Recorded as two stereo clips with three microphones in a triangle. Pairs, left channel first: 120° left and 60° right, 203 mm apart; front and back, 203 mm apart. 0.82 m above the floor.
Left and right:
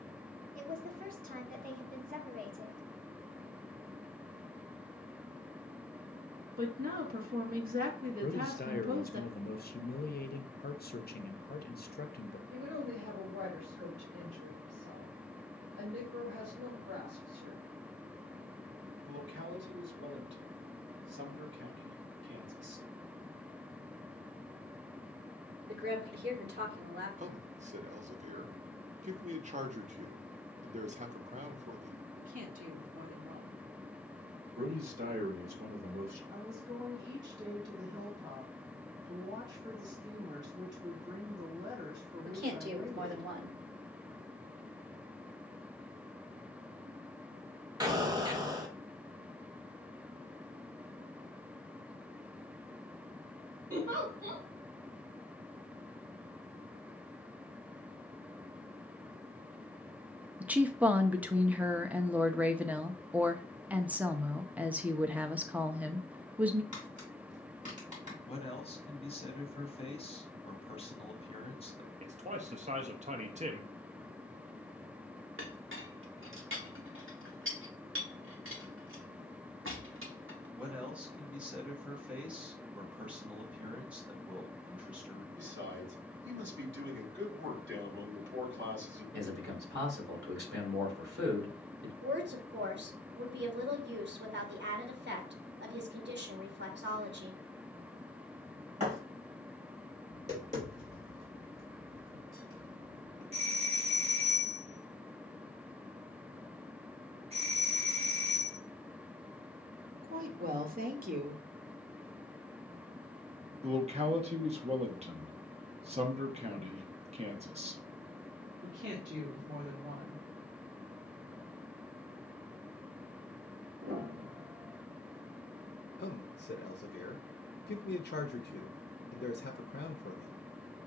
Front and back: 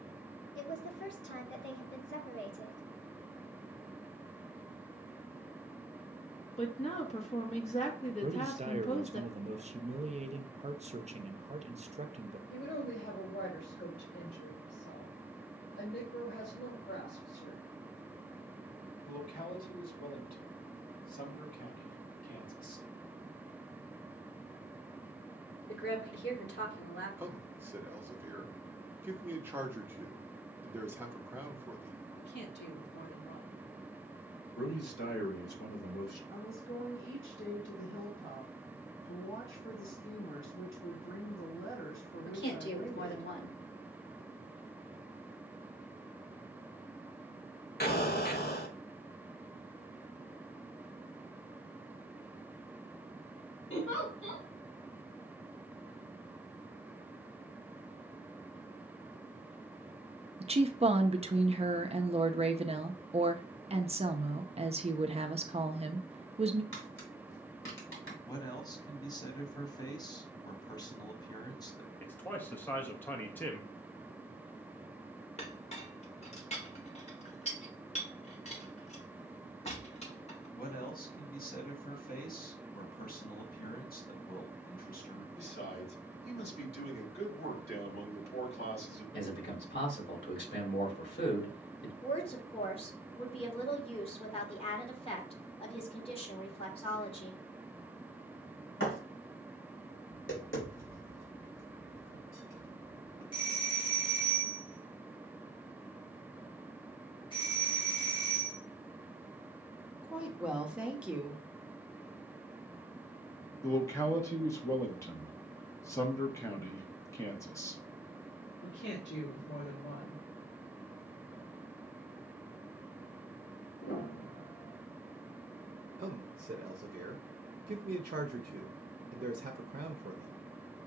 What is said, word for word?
It was the first time that they had been separated. but now perform exactly the Brody's task diary imposed is one of the most humiliating, heart-searching, and heart-instructing books. You can only have a writer's coach injure himself, and Negro has no grasps here. The locality was Wellington, Sumner County, Kansas. The Grandpa could hear her talking aloud. Oh, said Elzevir, give me a charge or two, and there is half a crown for thee. Can't do more than one. Brody's diary is one of the most... I was going each day to the hilltop to watch for the steamers which would bring the letters for we which I can't do with more than one. The chief bond between her and Lord Ravenel, or Anselmo, as he would have us call him, was... What else can be said of her face or personal appearance? It's twice the size of Tiny Tim. What else can be said of her face or personal appearance that will interest her? Besides, he must be doing a good work down among the poor classes of... As it becomes possible to expend more for food... It... Words, of course, would be of little use without the added effect of his conditional reflexology. Quite well, thank you. The locality was Wellington, Sumner County, Kansas. We can't do with more than one. Come, said Elzevir, give me a charge or two, and there is half a crown for thee.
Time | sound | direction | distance
0.6 | a woman speaking | 15° right | 1.5 m
6.6 | a woman speaking | 45° right | 1.2 m
8.2 | a man speaking | 130° left | 0.6 m
12.5 | a woman speaking | 40° right | 2.5 m
19.1 | a man speaking | 45° right | 2.5 m
25.7 | a woman speaking | 25° right | 2.5 m
27.2 | a man speaking | 105° right | 0.9 m
32.1 | a woman speaking | 20° right | 2 m
34.6 | a man speaking | 25° right | 3 m
36.3 | a woman speaking | straight ahead | 2 m
42.2 | a woman speaking | 25° right | 3 m
47.8 | an explosion | 5° left | 0.8 m
53.7 | a giggle | 15° right | 2.5 m
60.4 | a woman speaking | 140° right | 0.6 m
66.7 | tapping | 10° right | 2.5 m
68.3 | a man speaking | 65° left | 1.1 m
72.0 | a man speaking | 75° right | 0.8 m
75.4 | a clink | 55° right | 1.1 m
80.6 | a man speaking | 20° left | 1.5 m
85.4 | a man speaking | 35° right | 3.5 m
89.1 | a man speaking | 30° right | 3 m
92.0 | a woman speaking | 55° right | 1.5 m
98.8 | a thud | 10° right | 2 m
100.1 | tapping | 10° right | 3 m
103.3 | a doorbell | 40° right | 1.0 m
110.0 | a woman speaking | 95° right | 0.9 m
113.6 | a man speaking | 60° right | 1.1 m
118.6 | a woman speaking | 15° right | 1.8 m
123.8 | a piano | 25° right | 1.3 m
126.0 | a man speaking | 140° left | 0.6 m